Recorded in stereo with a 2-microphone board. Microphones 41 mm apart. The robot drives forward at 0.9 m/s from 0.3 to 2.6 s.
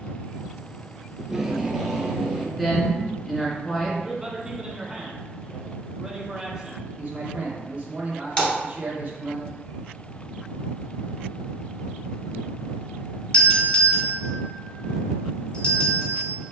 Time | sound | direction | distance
1.2 | tape being pulled | 15° right (ahead or behind) | 0.5 m
2.6 | a woman speaking | centre (ahead or behind) | 2.0 m
4.0 | a man speaking | 20° right (ahead or behind) | 1.2 m
7.0 | a man speaking | 35° right (ahead or behind) | 2 m
8.4 | a splash | 20° left (ahead or behind) | 1.6 m
13.3 | a doorbell | 25° left (ahead or behind) | 1.6 m